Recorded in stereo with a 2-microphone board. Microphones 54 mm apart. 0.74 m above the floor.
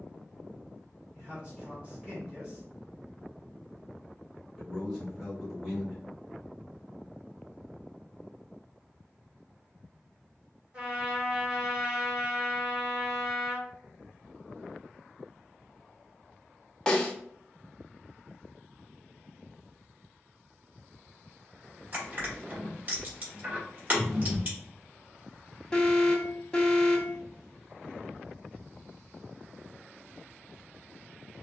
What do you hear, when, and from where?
1.1 s a man speaking: 25° right (ahead or behind), 1.8 m
4.6 s a man speaking: 5° right (ahead or behind), 1.9 m
10.7 s a trumpet: 25° right (ahead or behind), 1.7 m
16.9 s a snare drum: 15° left (ahead or behind), 0.8 m
21.9 s crushing: 40° right (ahead or behind), 1.5 m
23.9 s breathing: 10° right (ahead or behind), 1.9 m
25.7 s an alarm: 15° left (ahead or behind), 0.9 m